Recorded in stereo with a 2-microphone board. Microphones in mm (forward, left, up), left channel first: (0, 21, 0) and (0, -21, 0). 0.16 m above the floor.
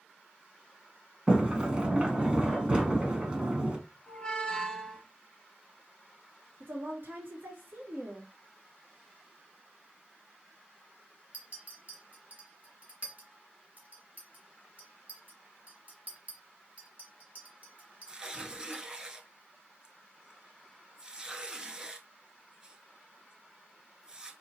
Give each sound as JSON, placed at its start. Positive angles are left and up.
{"t": 1.3, "sound": "a sliding door", "side_deg": -20, "distance_m": 0.9}
{"t": 4.1, "sound": "a squeak", "side_deg": 20, "distance_m": 0.8}
{"t": 6.6, "sound": "a woman speaking", "side_deg": -55, "distance_m": 2.0}
{"t": 11.3, "sound": "a clink", "side_deg": -35, "distance_m": 1.3}
{"t": 18.1, "sound": "tearing paper", "side_deg": -20, "distance_m": 0.6}